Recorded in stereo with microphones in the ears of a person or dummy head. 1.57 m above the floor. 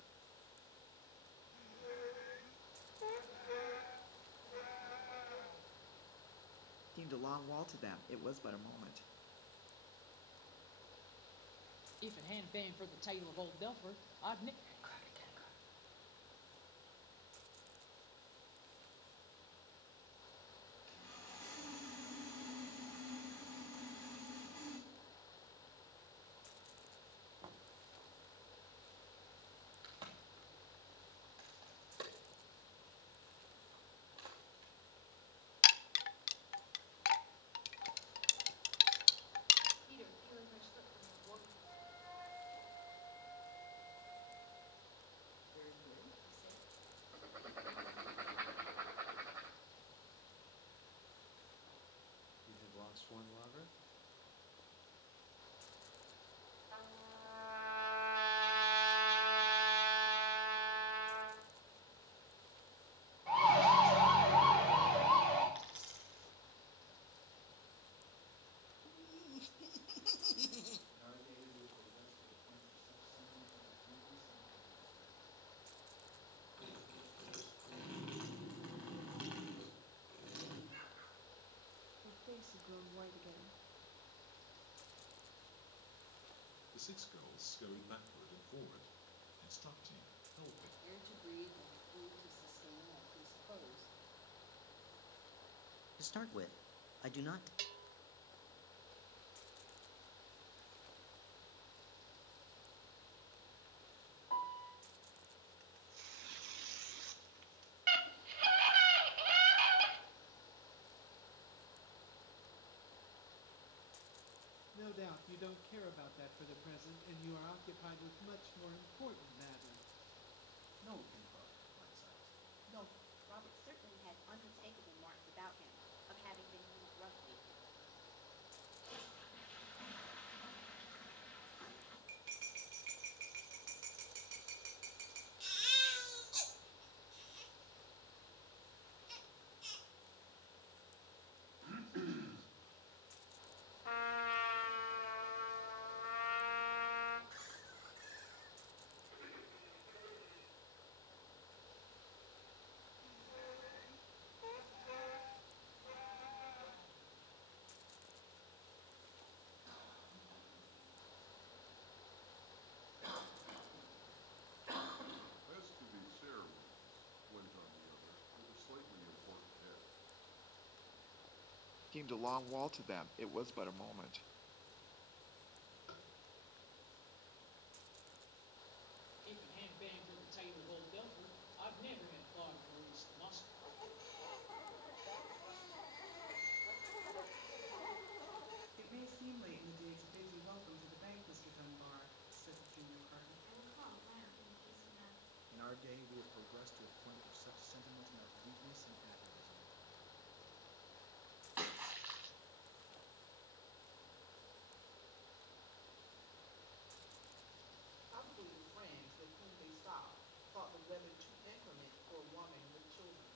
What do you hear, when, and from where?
1.5 s a squeak: 50° left (ahead or behind), 1.0 m
7.0 s a woman speaking: 80° left, 0.6 m
12.0 s a woman speaking: 20° left (ahead or behind), 1.3 m
14.6 s whispering: 5° right (ahead or behind), 8 m
20.9 s sawing: 10° left (ahead or behind), 7.5 m
27.4 s knocking: 20° right (ahead or behind), 0.6 m
29.8 s a crack: 25° right (ahead or behind), 3 m
35.6 s a chime: 55° left (ahead or behind), 0.5 m
39.9 s a woman speaking: 10° left (ahead or behind), 6.5 m
41.6 s a flute: 15° right (ahead or behind), 8.5 m
45.5 s a woman speaking: 75° left (ahead or behind), 2.5 m
47.1 s writing: 15° right (ahead or behind), 3 m
52.5 s a man speaking: 25° left (ahead or behind), 1.5 m
56.7 s a trumpet: 15° right (ahead or behind), 6.5 m
63.3 s a siren: centre (ahead or behind), 7.5 m; by 65.5 s 5° left (ahead or behind), 8.5 m
65.5 s a dropped coin: 5° right (ahead or behind), 5.5 m
68.8 s laughter: 40° left (ahead or behind), 1.7 m
70.9 s a man speaking: 15° right (ahead or behind), 5.5 m
76.6 s dripping: 5° right (ahead or behind), 9 m
80.7 s an explosion: 25° right (ahead or behind), 5.5 m
82.0 s a woman speaking: 45° right (ahead or behind), 1.3 m
86.7 s a man speaking: 80° left, 2 m
90.8 s a woman speaking: 15° right (ahead or behind), 3 m
96.0 s a man speaking: 80° left, 0.7 m
97.6 s a bell: 50° right (ahead or behind), 0.5 m
104.3 s a piano: 40° left (ahead or behind), 6.5 m
105.6 s tearing paper: 50° right (ahead or behind), 0.7 m
107.9 s a scream: 50° right (ahead or behind), 3 m
114.7 s a man speaking: 65° left (ahead or behind), 1.1 m
120.8 s a man speaking: 20° right (ahead or behind), 2.5 m
123.3 s a woman speaking: 5° right (ahead or behind), 3 m
128.8 s a toilet flushing: 10° left (ahead or behind), 1.6 m
132.1 s cutlery clinking: 60° right (ahead or behind), 1.5 m
135.4 s a baby crying: centre (ahead or behind), 3.5 m
141.6 s throat clearing: 70° right (ahead or behind), 2.5 m
143.8 s a trumpet: 60° left (ahead or behind), 3 m
147.3 s laughter: 30° right (ahead or behind), 8 m
153.0 s a squeak: 40° left (ahead or behind), 1.0 m
159.7 s a cough: 15° right (ahead or behind), 6 m
165.5 s a man speaking: 60° right (ahead or behind), 2.0 m
171.9 s a woman speaking: centre (ahead or behind), 0.5 m
175.9 s tapping: 85° left, 3.5 m
179.2 s a woman speaking: 45° left (ahead or behind), 6 m
183.5 s a squeak: 25° left (ahead or behind), 1.1 m
188.8 s a woman speaking: 55° right (ahead or behind), 3 m
193.4 s a woman speaking: 45° right (ahead or behind), 4.5 m
195.5 s a man speaking: 60° right (ahead or behind), 1.1 m
201.6 s a splash: 10° right (ahead or behind), 2.5 m
208.1 s a woman speaking: 20° right (ahead or behind), 5 m